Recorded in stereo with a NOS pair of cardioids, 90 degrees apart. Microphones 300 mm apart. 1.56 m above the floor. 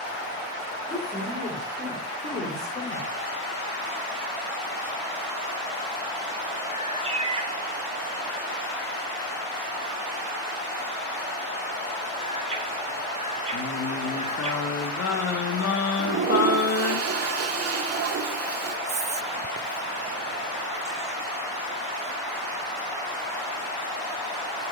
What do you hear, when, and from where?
0.9 s a woman speaking: 30° left, 6 m
6.7 s a bird: 20° right, 4 m
13.5 s singing: 50° left, 2.5 m
16.0 s a toilet flushing: 50° right, 1.4 m
18.9 s whispering: 25° right, 0.5 m